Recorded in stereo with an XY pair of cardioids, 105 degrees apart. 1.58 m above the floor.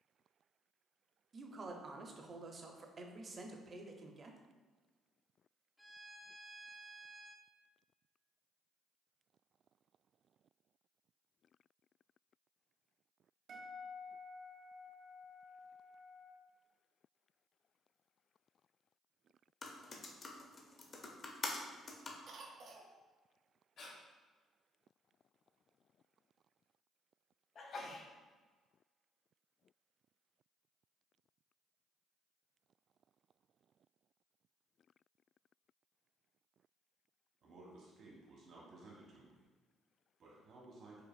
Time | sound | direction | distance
1.3 | a man speaking | 35° right | 0.6 m
5.8 | a violin | straight ahead | 0.6 m
13.5 | a guitar | 65° right | 0.9 m
19.6 | typing on a keyboard | 40° left | 0.6 m
22.3 | a cough | 55° right | 0.6 m
23.8 | breathing | 65° left | 1.0 m
27.6 | a sneeze | 50° left | 0.9 m
37.4 | a man speaking | 60° right | 0.9 m